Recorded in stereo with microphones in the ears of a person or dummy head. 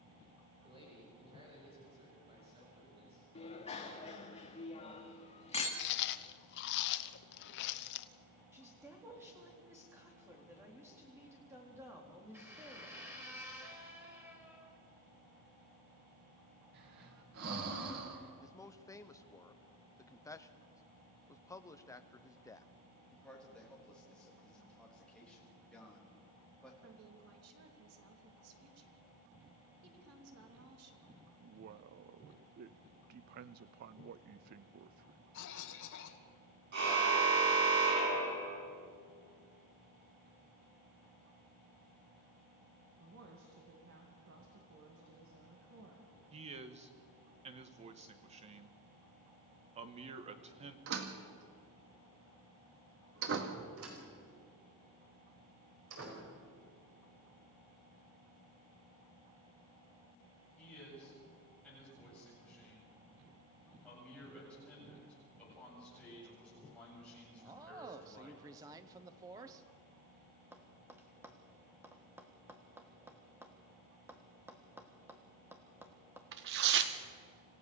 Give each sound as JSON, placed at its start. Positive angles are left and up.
{"t": 0.6, "sound": "a man speaking", "side_deg": -35, "distance_m": 6.0}
{"t": 3.4, "sound": "a bicycle bell", "side_deg": 25, "distance_m": 2.0}
{"t": 5.8, "sound": "chewing", "side_deg": 65, "distance_m": 0.8}
{"t": 8.5, "sound": "a woman speaking", "side_deg": -20, "distance_m": 3.5}
{"t": 12.3, "sound": "a squeak", "side_deg": -20, "distance_m": 4.0}
{"t": 16.7, "sound": "breathing", "side_deg": -50, "distance_m": 2.5}
{"t": 18.4, "sound": "a man speaking", "side_deg": 10, "distance_m": 0.9}
{"t": 23.1, "sound": "a man speaking", "side_deg": 0, "distance_m": 3.0}
{"t": 26.8, "sound": "a woman speaking", "side_deg": -80, "distance_m": 3.0}
{"t": 31.4, "sound": "a man speaking", "side_deg": -55, "distance_m": 0.5}
{"t": 35.3, "sound": "a cough", "side_deg": 65, "distance_m": 2.0}
{"t": 36.7, "sound": "a car horn", "side_deg": -65, "distance_m": 6.0}
{"t": 43.0, "sound": "a woman speaking", "side_deg": -75, "distance_m": 2.5}
{"t": 46.3, "sound": "a man speaking", "side_deg": -40, "distance_m": 1.3}
{"t": 50.9, "sound": "a door slam", "side_deg": -65, "distance_m": 2.0}
{"t": 53.8, "sound": "a door slam", "side_deg": -80, "distance_m": 5.5}
{"t": 60.6, "sound": "a man speaking", "side_deg": 0, "distance_m": 9.5}
{"t": 67.4, "sound": "a man speaking", "side_deg": -15, "distance_m": 1.1}
{"t": 70.5, "sound": "tapping", "side_deg": -15, "distance_m": 1.6}
{"t": 76.3, "sound": "tearing paper", "side_deg": -55, "distance_m": 1.4}